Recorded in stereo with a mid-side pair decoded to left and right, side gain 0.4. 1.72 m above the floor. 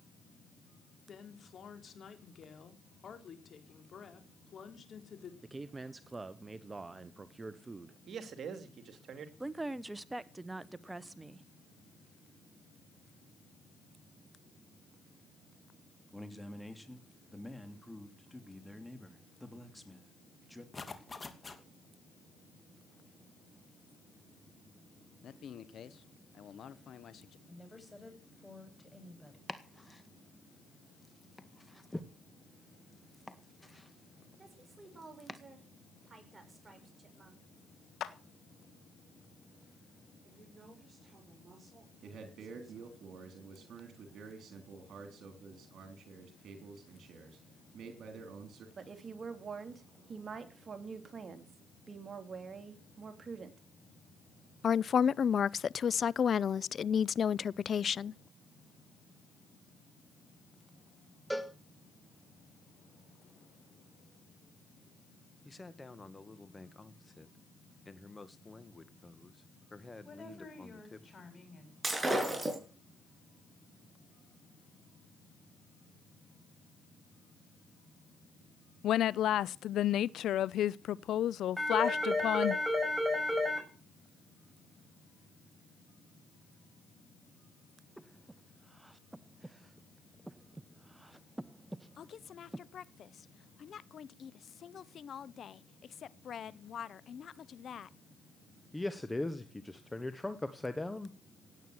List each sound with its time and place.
1.1 s a woman speaking: 50° left, 4 m
5.4 s a man speaking: 30° right, 1.0 m
8.1 s a man speaking: 65° right, 2.5 m
9.4 s a woman speaking: 20° right, 1.4 m
16.1 s a man speaking: straight ahead, 3 m
20.7 s a zipper: 20° left, 2.5 m
25.2 s a man speaking: 60° left, 1.4 m
27.5 s a woman speaking: 10° left, 8.5 m
29.5 s chopping: 5° left, 1.9 m
34.4 s a woman speaking: 35° right, 7 m
38.0 s a clap: 70° left, 1.6 m
40.2 s a woman speaking: 40° right, 6.5 m
42.0 s a man speaking: 70° right, 3.5 m
48.8 s a woman speaking: 45° right, 3 m
54.6 s a woman speaking: 50° left, 0.6 m
61.3 s a cowbell: 15° right, 2 m
65.5 s a man speaking: 15° left, 2 m
70.0 s a woman speaking: 35° left, 8 m
71.8 s breaking glass: 25° right, 7 m
78.8 s a woman speaking: 70° left, 0.6 m
81.6 s a phone ringing: 10° right, 8 m
88.0 s breathing: 15° right, 0.5 m
92.0 s a woman speaking: 55° left, 1.0 m
98.7 s a man speaking: 5° left, 1.4 m